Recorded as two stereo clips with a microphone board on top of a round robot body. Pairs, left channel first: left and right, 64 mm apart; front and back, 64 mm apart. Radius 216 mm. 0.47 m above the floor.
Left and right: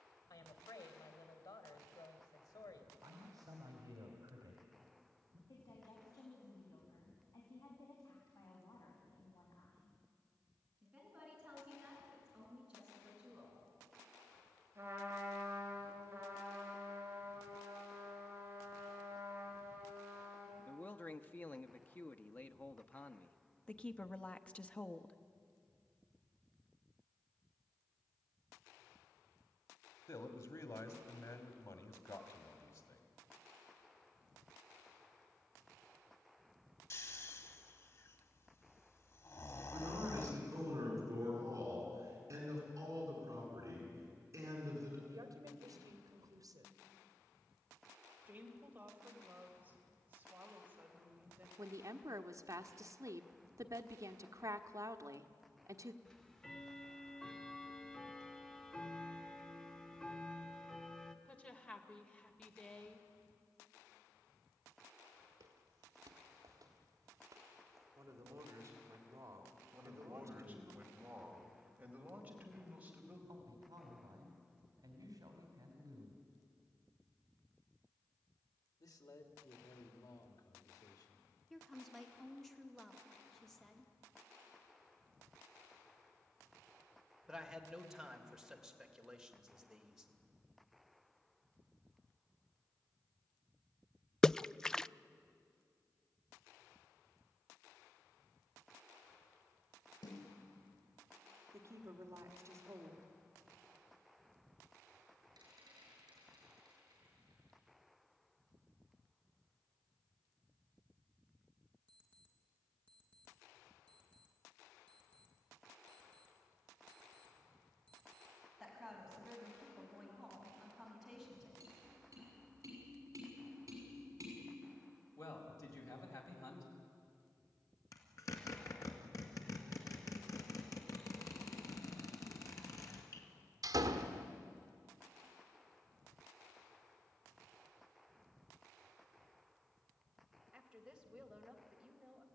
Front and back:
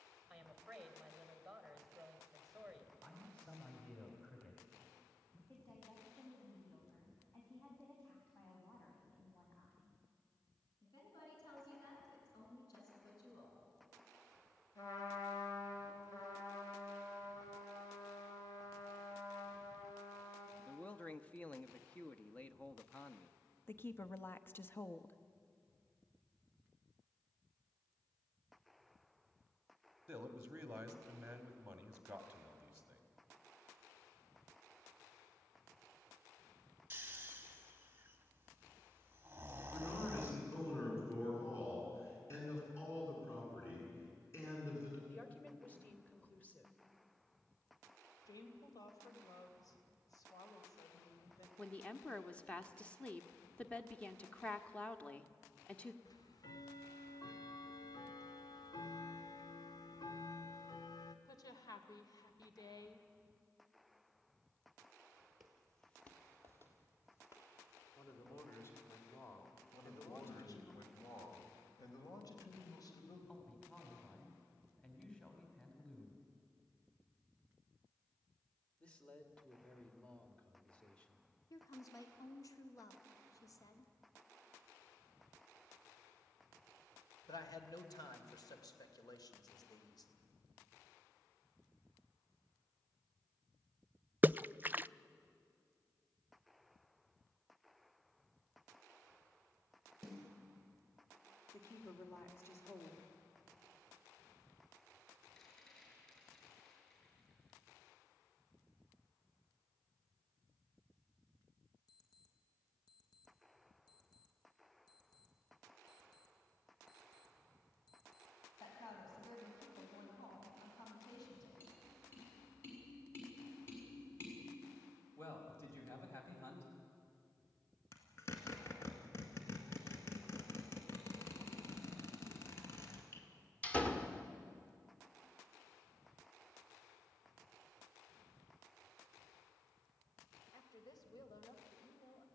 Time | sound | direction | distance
0.3 | a woman speaking | 95° left | 3.5 m
3.0 | a man speaking | 75° right | 3.5 m
5.5 | a woman speaking | 60° left | 4 m
10.8 | a woman speaking | 15° right | 9 m
14.8 | a trumpet | 35° right | 5 m
20.6 | a man speaking | 50° left | 1.2 m
23.7 | a woman speaking | 30° left | 1.2 m
30.1 | a man speaking | 110° left | 2 m
36.9 | snoring | 125° left | 1.4 m
39.7 | a man speaking | 45° right | 9 m
45.1 | a woman speaking | 70° right | 2.5 m
48.3 | a woman speaking | 25° right | 3.5 m
51.6 | a woman speaking | 70° right | 1.4 m
56.0 | ticking | 10° left | 1.8 m
61.2 | a woman speaking | 20° left | 2.5 m
65.4 | footsteps | 100° right | 0.7 m
68.0 | a man speaking | 50° right | 3.5 m
69.7 | a man speaking | 20° right | 4.5 m
73.3 | a man speaking | 75° right | 3 m
78.8 | a man speaking | 70° left | 3 m
81.5 | a woman speaking | 5° left | 2 m
87.3 | a man speaking | 5° right | 2.5 m
94.2 | a splash | 160° left | 0.6 m
100.0 | a snare drum | 90° left | 5 m
101.5 | a woman speaking | 50° right | 2 m
105.4 | a rattle | 75° right | 8 m
111.9 | an alarm clock | 20° left | 3 m
118.6 | a woman speaking | straight ahead | 5.5 m
121.6 | tapping | 55° right | 6.5 m
125.2 | a man speaking | 50° left | 5 m
127.9 | a zipper | 50° left | 2.0 m
133.6 | a door slam | 70° right | 1.5 m
140.5 | a woman speaking | 10° right | 3 m